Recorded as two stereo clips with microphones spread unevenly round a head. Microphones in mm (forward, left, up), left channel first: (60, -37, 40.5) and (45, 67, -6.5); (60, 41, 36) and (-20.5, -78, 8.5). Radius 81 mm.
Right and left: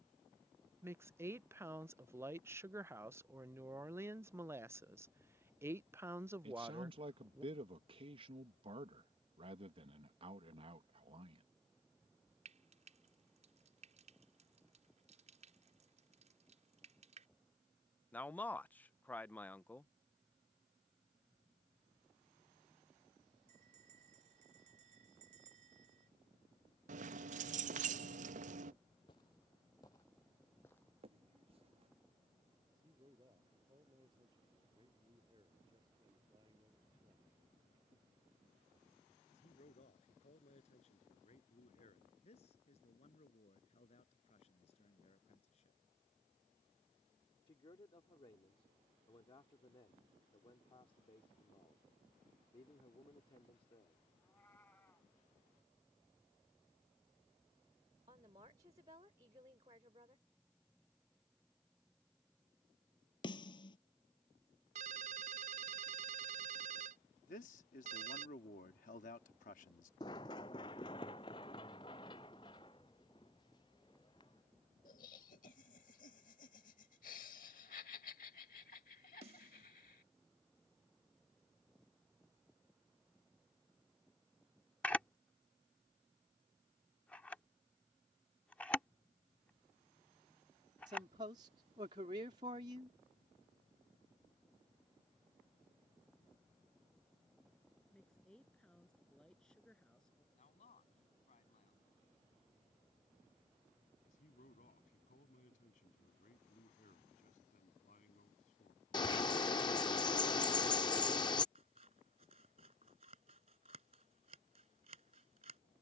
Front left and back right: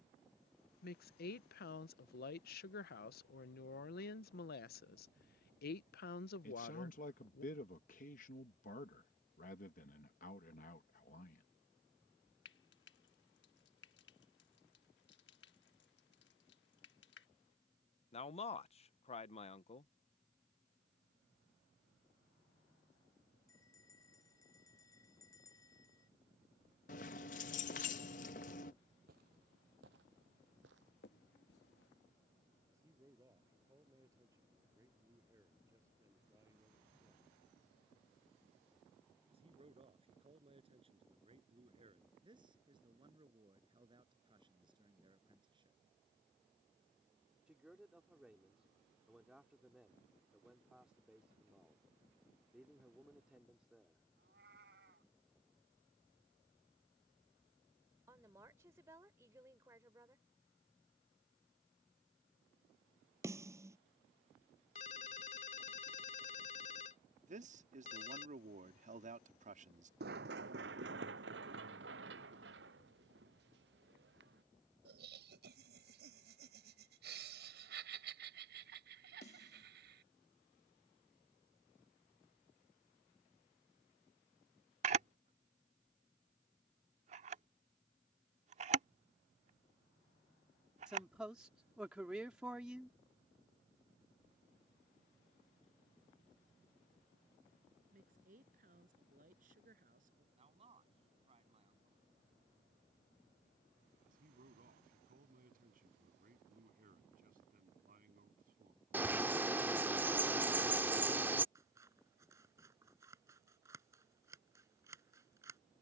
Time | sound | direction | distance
0.8 | a woman speaking | 55° left | ?
6.4 | a man speaking | 95° left | ?
12.4 | frying | 80° left | ?
18.1 | a man speaking | 10° left | ?
23.5 | a bell | 125° left | ?
26.9 | keys jangling | 100° left | ?
29.1 | footsteps | 105° right | ?
31.0 | a finger snap | 80° left | ?
32.7 | a man speaking | 165° left | ?
39.3 | a man speaking | 70° right | ?
42.2 | a man speaking | 65° right | ?
47.5 | a man speaking | 40° right | ?
54.2 | a cat meowing | 155° right | ?
58.1 | a woman speaking | 160° left | ?
63.2 | a snare drum | 50° right | ?
64.8 | a ringtone | 105° left | ?
67.3 | a man speaking | 95° right | ?
70.0 | running footsteps | 110° right | ?
74.8 | laughter | 120° right | ?
79.2 | a snare drum | 105° left | ?
84.8 | a camera shutter | 100° right | ?
90.9 | a man speaking | 150° left | ?
97.9 | a woman speaking | 165° right | ?
100.3 | a man speaking | 75° right | ?
104.0 | a man speaking | 95° right | ?
108.9 | a bird | 45° right | ?
111.5 | scissors | 160° left | ?